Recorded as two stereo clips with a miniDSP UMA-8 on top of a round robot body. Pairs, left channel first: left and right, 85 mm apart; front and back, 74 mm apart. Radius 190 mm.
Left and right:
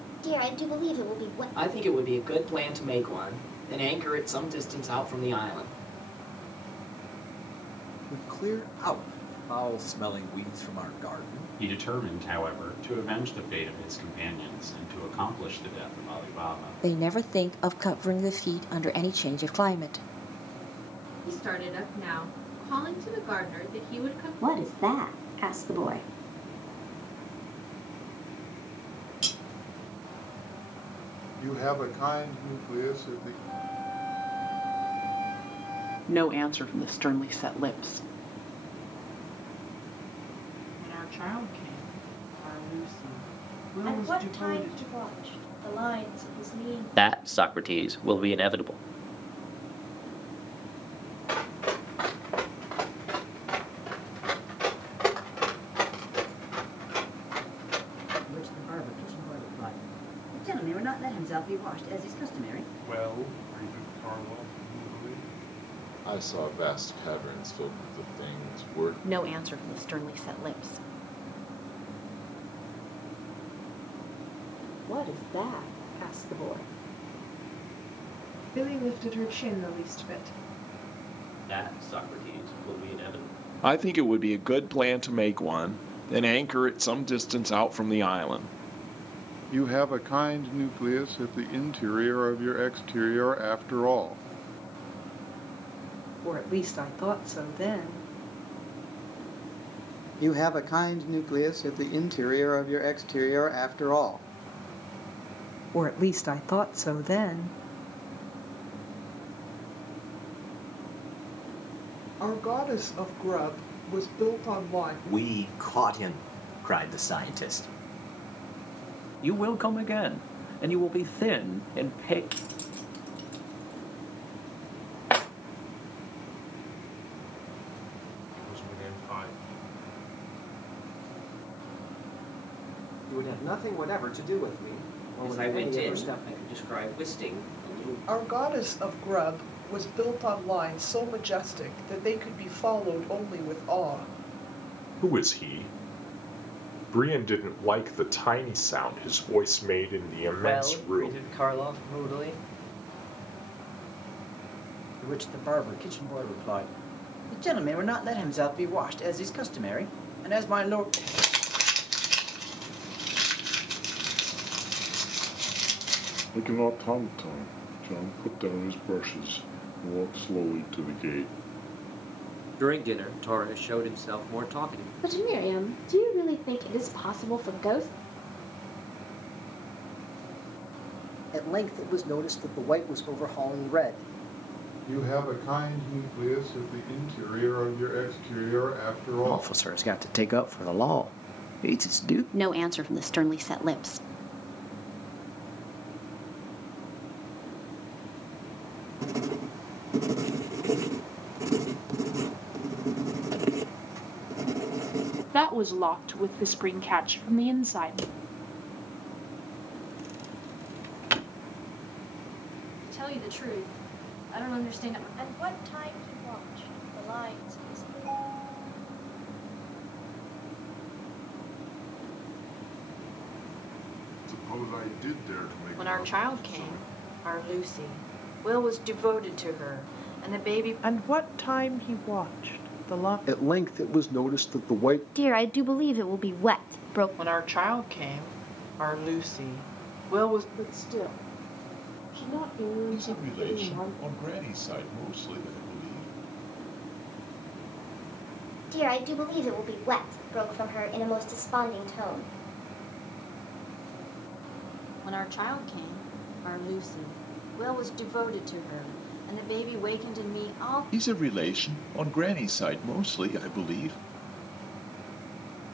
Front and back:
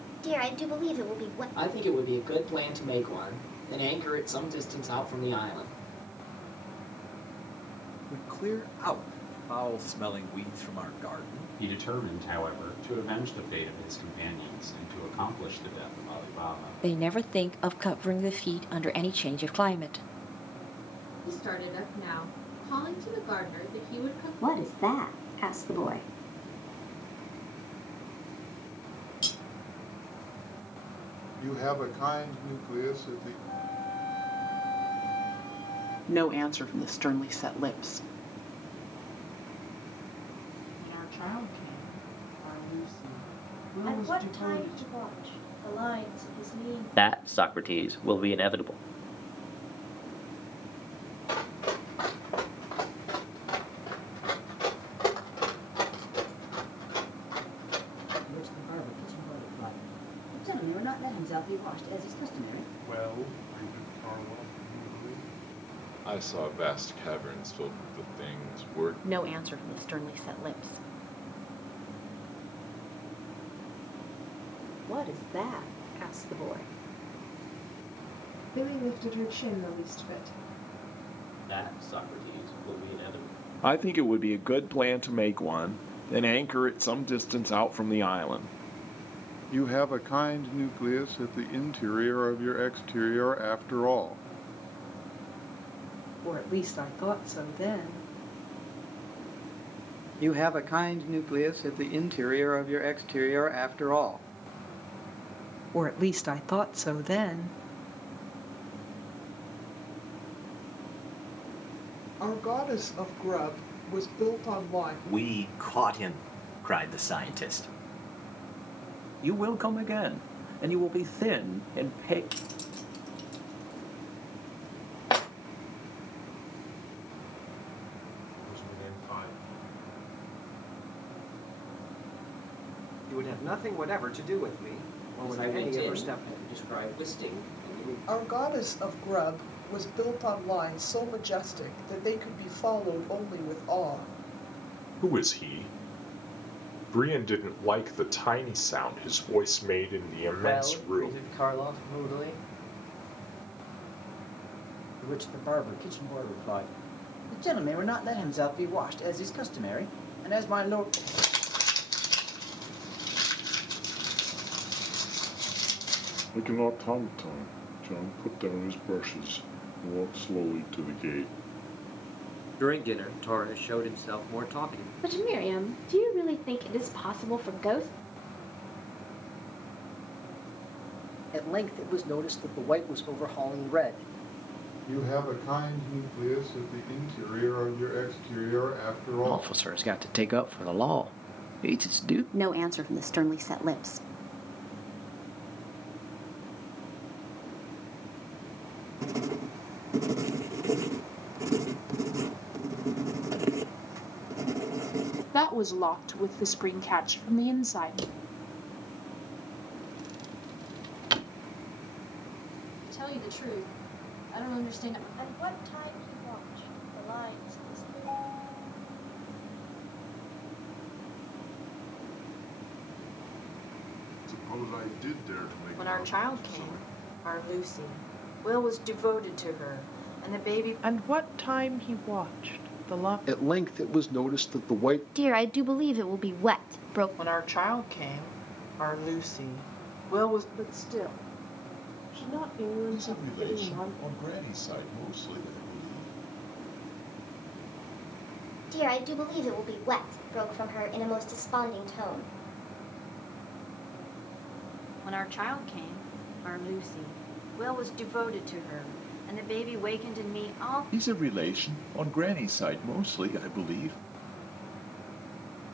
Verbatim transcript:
Dear, I do believe it will be what? I think it would be a good plan to make one, then anchor it some distance out from the island. We clear out foul-smelling weeds from our garden. He determined, however, to avenge the fate of his companions and to accomplish the death of Ali Baba. They never think of covering the feet under any change of climate. He started up now, calling to the gardener that he would come. What is that? Asked the boy. You have a kind nucleus of the... No answer from the sternly set lips. When our child came, our Lucy, Will At was what devoted time to watch the lines of this mean... That, Socrates, will be inevitable. You're not let himself be washed as is customary. Well, breathed Karloff moodily. I saw vast caverns filled with the things work. No answer from the sternly set lips. What is that? Asked the boy. Billy lifted her chin the least bit. That, Socrates, will be inevitable. I think it would be a good plan to make one, then anchor it some distance out from the island. You have a kind nucleus at the interior of your exterior after all. Or at least I thought so then. You have a kind nucleus at the interior of your exterior after all. Or at least I thought so then. Our goddess of grub was built on life. We caught him, cried the scientist. You will come again, and you will be thin and pale. He was within five feet now. You would have nothing whatever to do with me, or with any other stuff I could describe twisting a little. Our goddess of grub was built on lines so majestic that they could be followed only with awe. Who is he? Brian didn't like the tiny sound his voice made in the immense well, room. Well, greeted Karloff moodily. To which the barber kitchen boy replied, the gentleman will not let himself be washed as is customary, and as my lord... I cannot have time. John put down his brushes and walked slowly to the gate. During dinner, Torres showed himself more talkative. But Miriam, do you really think it is possible for ghosts? At length it was noticed that the white was overhauling the red. You have a kind nucleus at the interior of your exterior after all. Officer's got to take up for the law. It's its due. No answer from the sternly set lips. That was locked with the spring catch from the inside. To tell you the truth, I don't understand. And what time to watch the lines of this meeting? Suppose I did dare to make. When our child came, our Lucy, Will was devoted to her, and the baby. And what time he watched. At length it was noticed that the white... Dear, I do believe it will be wet. Broke. When our child came, our Lucy, Will was... But still, should not England... He's a relation, on... on Granny's side mostly, I believe. Dear, I do believe it will be wet, broke from her in a most desponding tone. When our child came, our Lucy, Will was devoted to her, and the baby wakened in me all... He's a relation, on Granny's side mostly, I believe.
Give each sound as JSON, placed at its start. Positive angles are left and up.
{"t": 0.2, "sound": "a woman speaking", "azimuth_deg": 75, "distance_m": 2.0}
{"t": 1.6, "sound": "a man speaking", "azimuth_deg": 5, "distance_m": 6.0}
{"t": 8.1, "sound": "a man speaking", "azimuth_deg": 55, "distance_m": 1.5}
{"t": 11.6, "sound": "a man speaking", "azimuth_deg": 5, "distance_m": 5.0}
{"t": 16.8, "sound": "a woman speaking", "azimuth_deg": 65, "distance_m": 1.0}
{"t": 21.2, "sound": "a woman speaking", "azimuth_deg": -5, "distance_m": 7.5}
{"t": 24.4, "sound": "a woman speaking", "azimuth_deg": -40, "distance_m": 1.7}
{"t": 29.2, "sound": "cutlery clinking", "azimuth_deg": -10, "distance_m": 4.0}
{"t": 31.4, "sound": "a man speaking", "azimuth_deg": 35, "distance_m": 3.0}
{"t": 33.5, "sound": "a flute", "azimuth_deg": -15, "distance_m": 6.0}
{"t": 36.1, "sound": "a woman speaking", "azimuth_deg": 35, "distance_m": 1.8}
{"t": 40.8, "sound": "a woman speaking", "azimuth_deg": -10, "distance_m": 7.0}
{"t": 43.9, "sound": "a woman speaking", "azimuth_deg": 5, "distance_m": 2.5}
{"t": 47.0, "sound": "a man speaking", "azimuth_deg": 0, "distance_m": 1.0}
{"t": 51.3, "sound": "running footsteps", "azimuth_deg": 20, "distance_m": 3.5}
{"t": 58.3, "sound": "a man speaking", "azimuth_deg": -10, "distance_m": 7.5}
{"t": 62.8, "sound": "a man speaking", "azimuth_deg": 10, "distance_m": 4.0}
{"t": 66.0, "sound": "a man speaking", "azimuth_deg": 75, "distance_m": 2.0}
{"t": 69.0, "sound": "a woman speaking", "azimuth_deg": -140, "distance_m": 1.4}
{"t": 74.9, "sound": "a woman speaking", "azimuth_deg": 95, "distance_m": 2.0}
{"t": 78.5, "sound": "a woman speaking", "azimuth_deg": -5, "distance_m": 7.0}
{"t": 81.5, "sound": "a man speaking", "azimuth_deg": 10, "distance_m": 5.5}
{"t": 83.6, "sound": "a man speaking", "azimuth_deg": 0, "distance_m": 0.8}
{"t": 89.5, "sound": "a man speaking", "azimuth_deg": -35, "distance_m": 0.8}
{"t": 96.2, "sound": "a woman speaking", "azimuth_deg": 10, "distance_m": 2.0}
{"t": 100.2, "sound": "a man speaking", "azimuth_deg": 120, "distance_m": 1.3}
{"t": 105.7, "sound": "a woman speaking", "azimuth_deg": 90, "distance_m": 1.2}
{"t": 112.2, "sound": "a woman speaking", "azimuth_deg": 35, "distance_m": 2.5}
{"t": 115.0, "sound": "a man speaking", "azimuth_deg": 55, "distance_m": 2.0}
{"t": 119.2, "sound": "a man speaking", "azimuth_deg": 145, "distance_m": 1.2}
{"t": 122.3, "sound": "keys jangling", "azimuth_deg": 20, "distance_m": 2.0}
{"t": 128.4, "sound": "a man speaking", "azimuth_deg": 0, "distance_m": 5.5}
{"t": 133.1, "sound": "a man speaking", "azimuth_deg": 85, "distance_m": 2.0}
{"t": 135.2, "sound": "a man speaking", "azimuth_deg": 0, "distance_m": 8.0}
{"t": 138.1, "sound": "a woman speaking", "azimuth_deg": -20, "distance_m": 2.5}
{"t": 145.0, "sound": "a man speaking", "azimuth_deg": 35, "distance_m": 1.7}
{"t": 150.4, "sound": "a man speaking", "azimuth_deg": 10, "distance_m": 3.0}
{"t": 155.0, "sound": "a man speaking", "azimuth_deg": 5, "distance_m": 2.0}
{"t": 160.9, "sound": "crumpling", "azimuth_deg": -5, "distance_m": 3.5}
{"t": 166.3, "sound": "a man speaking", "azimuth_deg": 45, "distance_m": 1.4}
{"t": 172.6, "sound": "a man speaking", "azimuth_deg": -45, "distance_m": 1.9}
{"t": 175.0, "sound": "a woman speaking", "azimuth_deg": 65, "distance_m": 1.7}
{"t": 181.3, "sound": "a man speaking", "azimuth_deg": 55, "distance_m": 1.7}
{"t": 184.9, "sound": "a man speaking", "azimuth_deg": 30, "distance_m": 3.5}
{"t": 189.2, "sound": "a man speaking", "azimuth_deg": 125, "distance_m": 0.9}
{"t": 192.3, "sound": "a woman speaking", "azimuth_deg": -175, "distance_m": 1.1}
{"t": 199.0, "sound": "writing", "azimuth_deg": -140, "distance_m": 0.7}
{"t": 205.3, "sound": "a woman speaking", "azimuth_deg": -25, "distance_m": 1.1}
{"t": 208.0, "sound": "a drawer", "azimuth_deg": -150, "distance_m": 0.6}
{"t": 212.8, "sound": "a woman speaking", "azimuth_deg": -15, "distance_m": 3.5}
{"t": 215.2, "sound": "a woman speaking", "azimuth_deg": -5, "distance_m": 4.0}
{"t": 217.9, "sound": "a ringtone", "azimuth_deg": 10, "distance_m": 6.0}
{"t": 224.3, "sound": "a man speaking", "azimuth_deg": 30, "distance_m": 3.5}
{"t": 225.8, "sound": "a woman speaking", "azimuth_deg": -20, "distance_m": 2.0}
{"t": 230.8, "sound": "a woman speaking", "azimuth_deg": 130, "distance_m": 1.0}
{"t": 233.3, "sound": "a man speaking", "azimuth_deg": 65, "distance_m": 1.0}
{"t": 235.2, "sound": "a woman speaking", "azimuth_deg": 130, "distance_m": 0.8}
{"t": 237.2, "sound": "a woman speaking", "azimuth_deg": -25, "distance_m": 1.8}
{"t": 240.5, "sound": "a woman speaking", "azimuth_deg": 80, "distance_m": 1.7}
{"t": 242.9, "sound": "a man speaking", "azimuth_deg": -20, "distance_m": 4.0}
{"t": 248.7, "sound": "a woman speaking", "azimuth_deg": 25, "distance_m": 3.5}
{"t": 255.1, "sound": "a woman speaking", "azimuth_deg": 65, "distance_m": 1.7}
{"t": 260.9, "sound": "a man speaking", "azimuth_deg": 165, "distance_m": 1.0}